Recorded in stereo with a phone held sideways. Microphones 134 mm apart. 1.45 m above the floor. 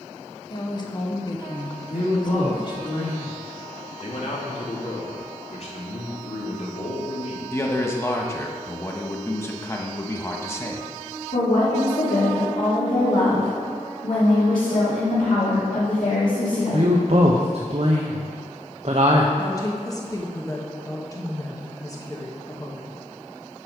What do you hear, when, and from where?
0.5 s a woman speaking: 35° left (ahead or behind), 1.3 m
1.9 s a woman speaking: 75° left (ahead or behind), 2.5 m
4.0 s a man speaking: 55° left (ahead or behind), 2 m
7.5 s a man speaking: 20° left (ahead or behind), 1.2 m
11.3 s a woman speaking: 80° left, 3 m
16.7 s a woman speaking: 50° right (ahead or behind), 0.8 m
19.4 s a woman speaking: 25° left (ahead or behind), 1.5 m